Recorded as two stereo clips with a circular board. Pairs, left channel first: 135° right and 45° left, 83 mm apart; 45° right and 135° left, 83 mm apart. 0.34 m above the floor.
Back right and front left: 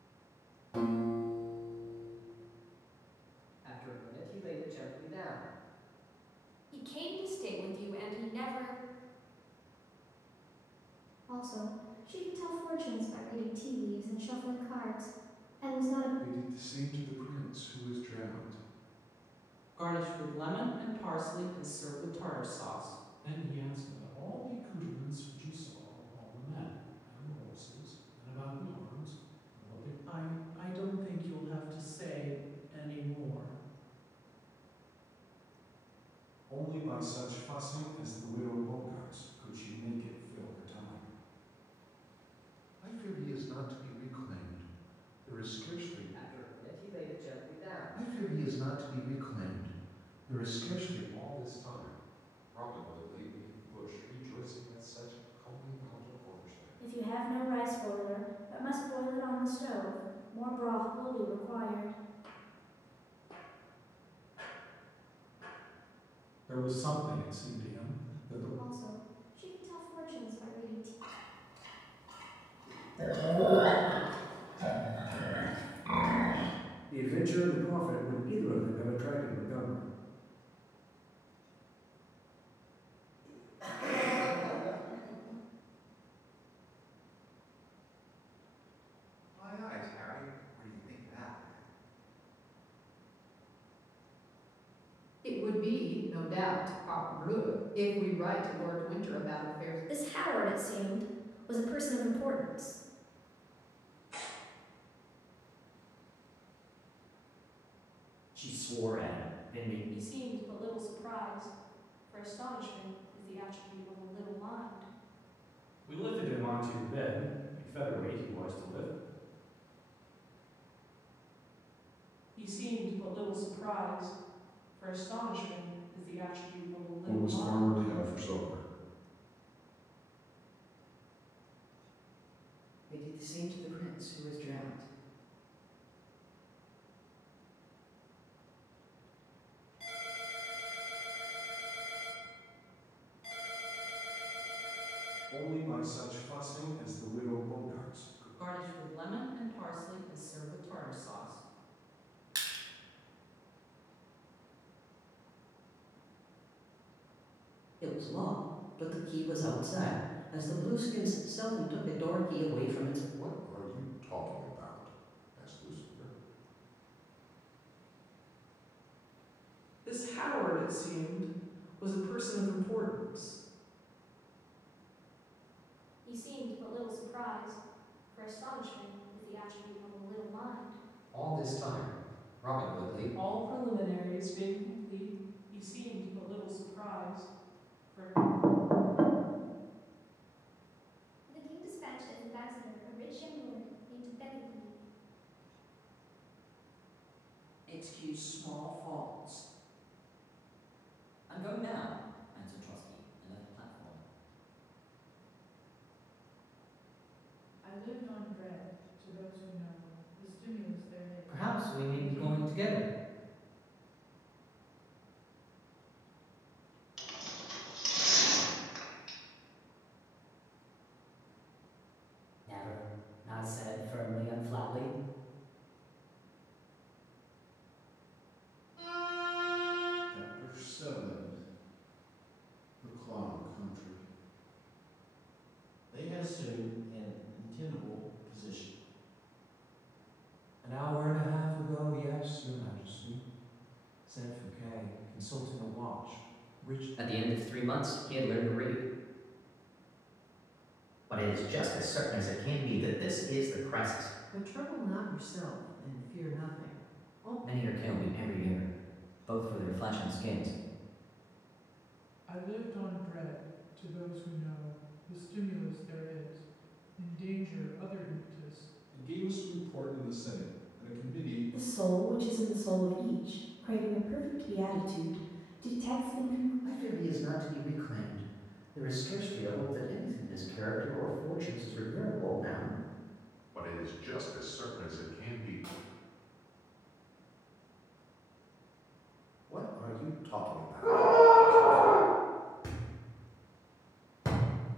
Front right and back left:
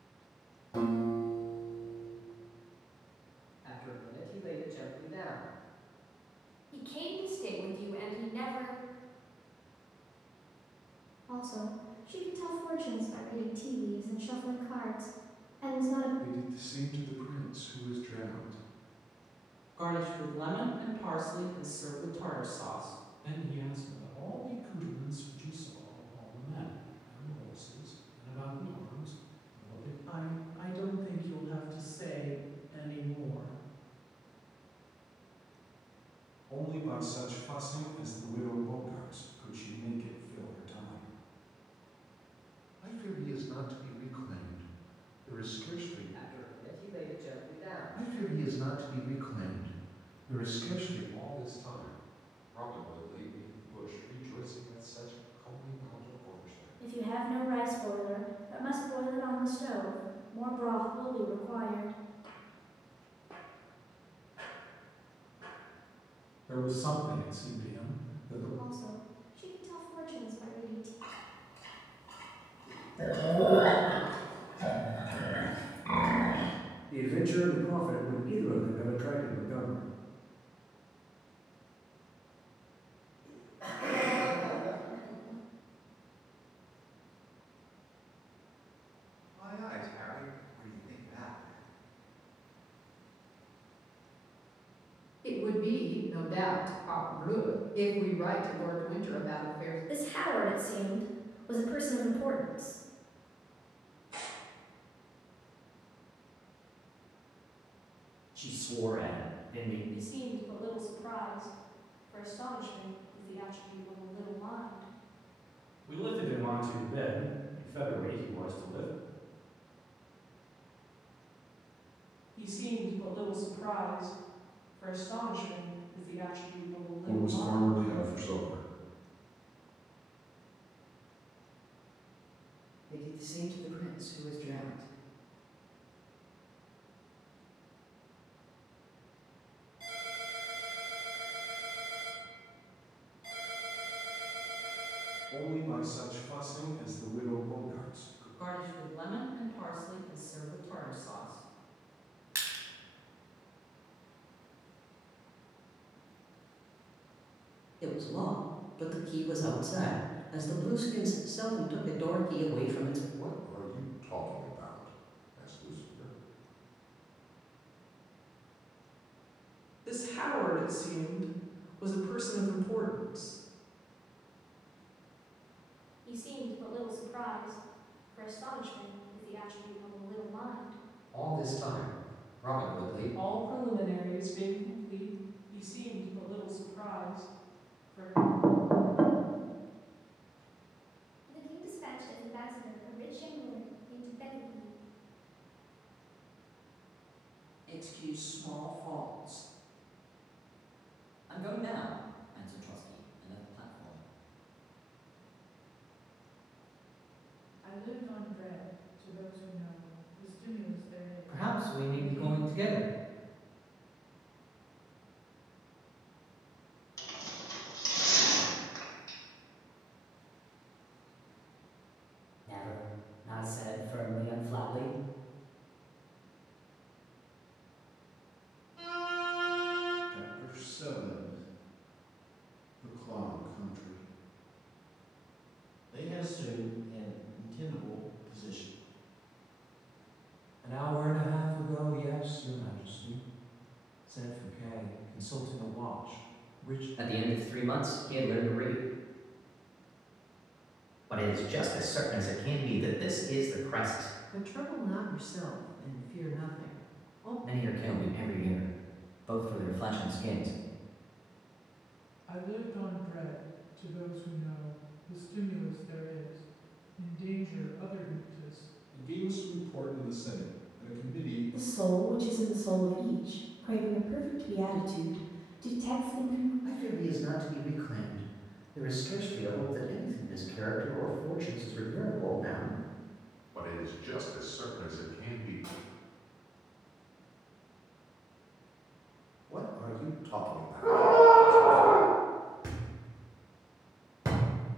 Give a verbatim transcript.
After a minute, he laid it gently down. He came to stay with you, and he never... Also, she could tell fortunes by reading tea leaves and shuffling cards, and was not a... They did the same to the prince who was drowned. Garnish with lemon and parsley and serve with tartar sauce. Then he asked about all the accoutrements which he saw of all the men and the horses, and about the arms, and what they... I, I don't think you'll have to say any more. Only by such fussing as the widow Bogart's could she make it fill her time. I fear he is not to be reclaimed. There is scarcely... After a minute, he laid it gently down. I fear he is not to be reclaimed. There is scarcely... All this time, Robin would leave me in the bush, rejoicing at such a comely amount of fortune. If you have no rice boiler, but must boil it on the stove, more broth will be required. There was something, it seemed to him, that the... Also, she could tell fortunes by reading tea. The adventure and the prophet would either of them have attracted Montgomery. My eyes, Harry. What do you think of that? It would be, no doubt, parbleu, if we write to Lord Winter about affairs. This Howard, it seemed, was a person of importance. She swore at him, and made me. He seemed but little surprised. For astonishment is the attribute of a little mind. We lifted him onto your bed, a featherweight he was to lift. He seemed but little surprised. For astonishment is the attribute of a little mind. What was Farmer to have for supper? They did the same to the prince who was drowned. Only by such fussing as the widow Bogart's. Garnish with lemon and parsley and serve with tartar sauce. It was locked, but the key was outside, as the Blueskins seldom took a door key away from its... What are you talking about? asked Lucifer. This Howard, it seemed, was a person of importance. He seemed but little surprised, for astonishment is the attribute of a little mind. All this time, Robin Woodley... All preliminaries being complete, he seemed but little surprised, for... The king dispatched as ambassador a rich young woman named Betty. Excuse small faults. I'm going now, answered Trusty, and left the platform. I lived on bread, to those who know. The stimulus there is. Perhaps we may be going together. Never, I said firmly and flatly. Chapter seven. The Cloud Country. They had assumed an untenable position. An hour and a half ago, yes, Your Majesty, said Fouquet, consulting a watch, which... At the end of three months, he had learned to read. But it is just as certain as it can be that this is the crisis. But trouble not yourself, and fear nothing. Oh. Many are killed every year, both for their flesh and skins. I lived on bread, to those who know, the stimulus there is, in danger other duties. He gave us a report in the Senate, and a committee... The soul, which is in the soul of each, craving a perfect beatitude, detects and... I fear he is not to be reclaimed. There is scarcely a hope that anything in his character or fortunes is regrettable now. But it is just as certain as it can be. What are you talking about?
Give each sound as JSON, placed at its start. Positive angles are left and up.
{"t": 0.7, "sound": "a guitar", "azimuth_deg": -55, "distance_m": 1.3}
{"t": 3.6, "sound": "a man speaking", "azimuth_deg": -35, "distance_m": 1.0}
{"t": 6.7, "sound": "a woman speaking", "azimuth_deg": -50, "distance_m": 0.8}
{"t": 11.3, "sound": "a woman speaking", "azimuth_deg": 90, "distance_m": 1.1}
{"t": 16.2, "sound": "a man speaking", "azimuth_deg": 180, "distance_m": 1.3}
{"t": 19.8, "sound": "a woman speaking", "azimuth_deg": 130, "distance_m": 1.6}
{"t": 23.2, "sound": "a man speaking", "azimuth_deg": 55, "distance_m": 1.5}
{"t": 30.1, "sound": "a woman speaking", "azimuth_deg": -35, "distance_m": 1.4}
{"t": 36.5, "sound": "a man speaking", "azimuth_deg": 40, "distance_m": 1.7}
{"t": 42.8, "sound": "a man speaking", "azimuth_deg": -100, "distance_m": 0.8}
{"t": 46.1, "sound": "a man speaking", "azimuth_deg": 180, "distance_m": 1.4}
{"t": 48.0, "sound": "a man speaking", "azimuth_deg": 95, "distance_m": 1.7}
{"t": 51.1, "sound": "a man speaking", "azimuth_deg": 60, "distance_m": 1.6}
{"t": 56.8, "sound": "a woman speaking", "azimuth_deg": -150, "distance_m": 1.2}
{"t": 62.2, "sound": "footsteps", "azimuth_deg": -50, "distance_m": 0.7}
{"t": 66.5, "sound": "a man speaking", "azimuth_deg": -55, "distance_m": 1.7}
{"t": 68.6, "sound": "a woman speaking", "azimuth_deg": 30, "distance_m": 1.1}
{"t": 71.0, "sound": "chewing", "azimuth_deg": 15, "distance_m": 1.0}
{"t": 76.9, "sound": "a man speaking", "azimuth_deg": -150, "distance_m": 1.4}
{"t": 83.2, "sound": "laughter", "azimuth_deg": -55, "distance_m": 1.3}
{"t": 89.3, "sound": "a man speaking", "azimuth_deg": 160, "distance_m": 2.0}
{"t": 95.2, "sound": "a woman speaking", "azimuth_deg": -75, "distance_m": 1.0}
{"t": 99.9, "sound": "a woman speaking", "azimuth_deg": -60, "distance_m": 0.8}
{"t": 104.1, "sound": "tearing paper", "azimuth_deg": 135, "distance_m": 1.2}
{"t": 108.3, "sound": "a man speaking", "azimuth_deg": 170, "distance_m": 1.9}
{"t": 109.9, "sound": "a woman speaking", "azimuth_deg": -40, "distance_m": 1.1}
{"t": 115.9, "sound": "a man speaking", "azimuth_deg": 125, "distance_m": 1.5}
{"t": 122.4, "sound": "a woman speaking", "azimuth_deg": -30, "distance_m": 1.7}
{"t": 127.1, "sound": "a man speaking", "azimuth_deg": 105, "distance_m": 1.1}
{"t": 132.9, "sound": "a man speaking", "azimuth_deg": 145, "distance_m": 1.9}
{"t": 139.8, "sound": "a ringtone", "azimuth_deg": 140, "distance_m": 1.9}
{"t": 145.3, "sound": "a man speaking", "azimuth_deg": 145, "distance_m": 1.8}
{"t": 148.4, "sound": "a woman speaking", "azimuth_deg": -15, "distance_m": 1.0}
{"t": 152.3, "sound": "crushing", "azimuth_deg": 85, "distance_m": 0.6}
{"t": 157.8, "sound": "a woman speaking", "azimuth_deg": -125, "distance_m": 1.1}
{"t": 163.2, "sound": "a man speaking", "azimuth_deg": -50, "distance_m": 1.3}
{"t": 169.9, "sound": "a woman speaking", "azimuth_deg": -120, "distance_m": 0.9}
{"t": 176.1, "sound": "a woman speaking", "azimuth_deg": 65, "distance_m": 1.2}
{"t": 181.1, "sound": "a man speaking", "azimuth_deg": -75, "distance_m": 1.3}
{"t": 183.2, "sound": "a woman speaking", "azimuth_deg": 15, "distance_m": 1.6}
{"t": 185.5, "sound": "a woman speaking", "azimuth_deg": -45, "distance_m": 1.8}
{"t": 188.2, "sound": "knocking", "azimuth_deg": 75, "distance_m": 0.6}
{"t": 191.3, "sound": "a woman speaking", "azimuth_deg": 115, "distance_m": 1.3}
{"t": 197.7, "sound": "a woman speaking", "azimuth_deg": 165, "distance_m": 1.6}
{"t": 201.3, "sound": "a man speaking", "azimuth_deg": 170, "distance_m": 1.7}
{"t": 207.6, "sound": "a woman speaking", "azimuth_deg": 135, "distance_m": 2.0}
{"t": 211.3, "sound": "a man speaking", "azimuth_deg": 125, "distance_m": 1.1}
{"t": 217.0, "sound": "tearing paper", "azimuth_deg": -40, "distance_m": 0.9}
{"t": 222.5, "sound": "a man speaking", "azimuth_deg": -60, "distance_m": 1.1}
{"t": 228.8, "sound": "a violin", "azimuth_deg": -140, "distance_m": 0.9}
{"t": 230.1, "sound": "a man speaking", "azimuth_deg": 40, "distance_m": 1.8}
{"t": 235.9, "sound": "a man speaking", "azimuth_deg": 60, "distance_m": 1.3}
{"t": 240.6, "sound": "a woman speaking", "azimuth_deg": 0, "distance_m": 1.1}
{"t": 247.0, "sound": "a man speaking", "azimuth_deg": 130, "distance_m": 0.9}
{"t": 251.1, "sound": "a man speaking", "azimuth_deg": 60, "distance_m": 1.3}
{"t": 254.3, "sound": "a woman speaking", "azimuth_deg": 30, "distance_m": 1.0}
{"t": 257.4, "sound": "a man speaking", "azimuth_deg": -165, "distance_m": 1.4}
{"t": 262.3, "sound": "a woman speaking", "azimuth_deg": -55, "distance_m": 1.5}
{"t": 268.9, "sound": "a man speaking", "azimuth_deg": -30, "distance_m": 1.6}
{"t": 271.5, "sound": "a woman speaking", "azimuth_deg": 160, "distance_m": 1.9}
{"t": 276.6, "sound": "a man speaking", "azimuth_deg": -135, "distance_m": 1.0}
{"t": 283.5, "sound": "a man speaking", "azimuth_deg": 145, "distance_m": 1.8}
{"t": 285.6, "sound": "a snare drum", "azimuth_deg": 110, "distance_m": 1.3}
{"t": 289.5, "sound": "a man speaking", "azimuth_deg": 170, "distance_m": 1.1}
{"t": 290.8, "sound": "a scream", "azimuth_deg": -105, "distance_m": 1.2}
{"t": 292.6, "sound": "a thud", "azimuth_deg": 180, "distance_m": 1.6}